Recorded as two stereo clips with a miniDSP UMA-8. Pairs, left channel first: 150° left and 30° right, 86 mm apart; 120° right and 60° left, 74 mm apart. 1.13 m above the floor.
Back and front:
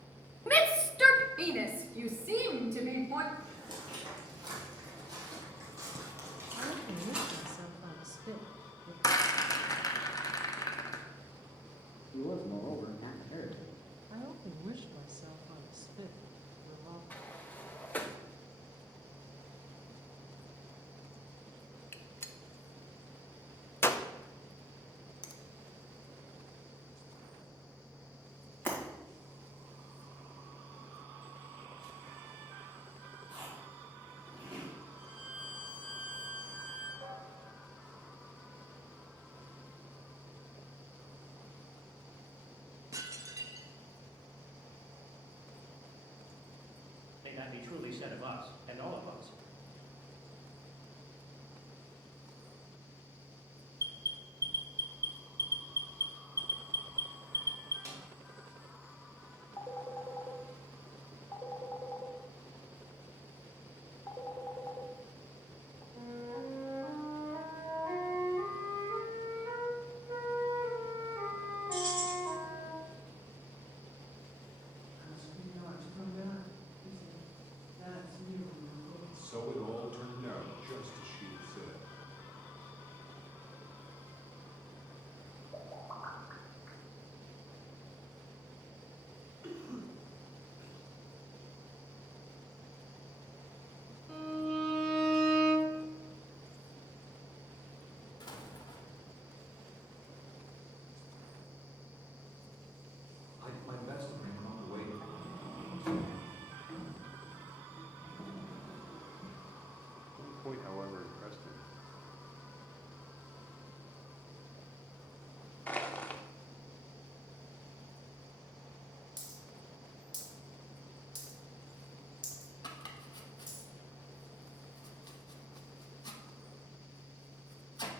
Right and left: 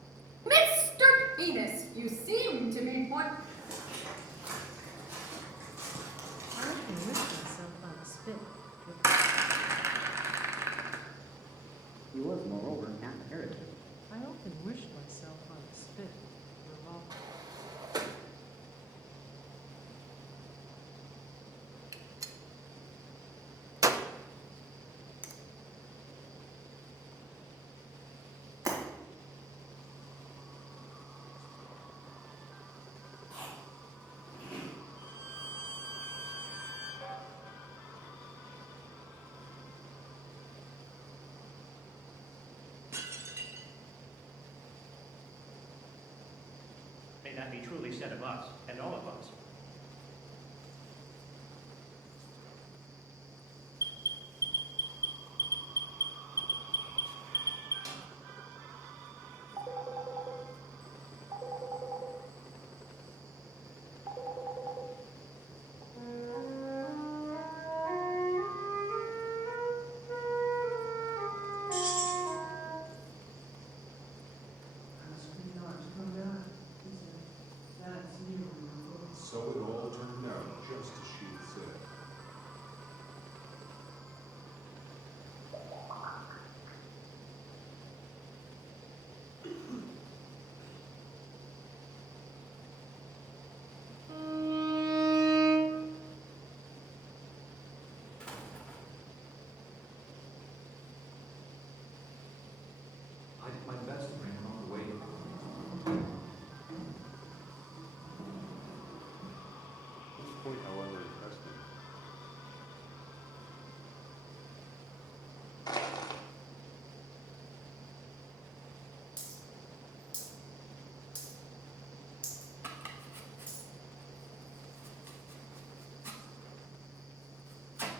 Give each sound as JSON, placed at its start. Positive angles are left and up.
{"t": 0.5, "sound": "a shout", "azimuth_deg": 85, "distance_m": 0.6}
{"t": 3.3, "sound": "footsteps", "azimuth_deg": -15, "distance_m": 3.0}
{"t": 6.6, "sound": "a woman speaking", "azimuth_deg": 5, "distance_m": 0.9}
{"t": 9.0, "sound": "a rattle", "azimuth_deg": 110, "distance_m": 0.8}
{"t": 12.1, "sound": "a man speaking", "azimuth_deg": 145, "distance_m": 1.1}
{"t": 14.1, "sound": "a woman speaking", "azimuth_deg": -60, "distance_m": 0.7}
{"t": 17.1, "sound": "a sliding door", "azimuth_deg": 80, "distance_m": 0.7}
{"t": 21.9, "sound": "a gunshot", "azimuth_deg": 90, "distance_m": 0.6}
{"t": 25.2, "sound": "a finger snap", "azimuth_deg": 125, "distance_m": 0.8}
{"t": 28.6, "sound": "breaking glass", "azimuth_deg": 85, "distance_m": 2.0}
{"t": 33.3, "sound": "chewing", "azimuth_deg": -50, "distance_m": 3.5}
{"t": 35.0, "sound": "a violin", "azimuth_deg": -40, "distance_m": 5.0}
{"t": 37.0, "sound": "a piano", "azimuth_deg": -25, "distance_m": 2.5}
{"t": 42.9, "sound": "dishes clattering", "azimuth_deg": 15, "distance_m": 0.6}
{"t": 47.2, "sound": "a man speaking", "azimuth_deg": -15, "distance_m": 1.4}
{"t": 53.8, "sound": "an alarm", "azimuth_deg": -80, "distance_m": 0.6}
{"t": 57.9, "sound": "a snare drum", "azimuth_deg": 25, "distance_m": 2.0}
{"t": 59.6, "sound": "a phone ringing", "azimuth_deg": 95, "distance_m": 0.7}
{"t": 65.9, "sound": "a flute", "azimuth_deg": -70, "distance_m": 2.5}
{"t": 71.7, "sound": "keys jangling", "azimuth_deg": -15, "distance_m": 2.5}
{"t": 75.0, "sound": "a woman speaking", "azimuth_deg": -50, "distance_m": 4.5}
{"t": 79.0, "sound": "a man speaking", "azimuth_deg": 45, "distance_m": 1.7}
{"t": 85.5, "sound": "a pop", "azimuth_deg": 55, "distance_m": 3.0}
{"t": 89.4, "sound": "a cough", "azimuth_deg": -80, "distance_m": 2.5}
{"t": 94.1, "sound": "a violin", "azimuth_deg": 65, "distance_m": 1.2}
{"t": 98.2, "sound": "an explosion", "azimuth_deg": 165, "distance_m": 1.0}
{"t": 103.4, "sound": "a man speaking", "azimuth_deg": -10, "distance_m": 3.0}
{"t": 105.0, "sound": "a sliding door", "azimuth_deg": 70, "distance_m": 1.2}
{"t": 110.2, "sound": "a man speaking", "azimuth_deg": -105, "distance_m": 0.8}
{"t": 115.7, "sound": "crushing", "azimuth_deg": -135, "distance_m": 0.7}
{"t": 119.2, "sound": "a dropped coin", "azimuth_deg": -50, "distance_m": 2.5}
{"t": 122.6, "sound": "chopping", "azimuth_deg": 120, "distance_m": 1.0}